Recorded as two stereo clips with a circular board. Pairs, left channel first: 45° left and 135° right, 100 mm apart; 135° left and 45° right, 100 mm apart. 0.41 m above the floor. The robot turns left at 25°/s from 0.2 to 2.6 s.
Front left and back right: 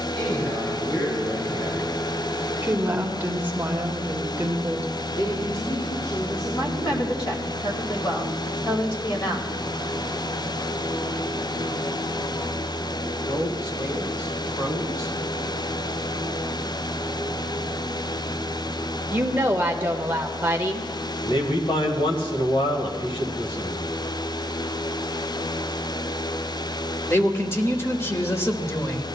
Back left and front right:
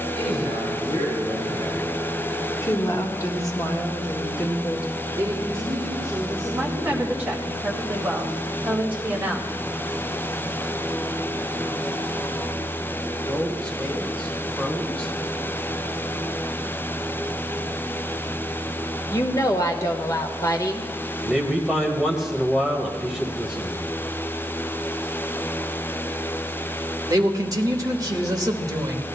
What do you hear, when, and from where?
0.2 s a man speaking: 115° left, 6 m; by 2.0 s 70° left, 6 m
2.6 s a woman speaking: 165° left, 1.3 m
5.2 s a man speaking: 15° left, 4 m
6.5 s a woman speaking: 25° left, 2 m
13.3 s a man speaking: 60° left, 1.5 m
19.1 s a woman speaking: 165° left, 1.0 m
21.2 s a man speaking: 40° left, 1.8 m
27.1 s a man speaking: 10° right, 1.1 m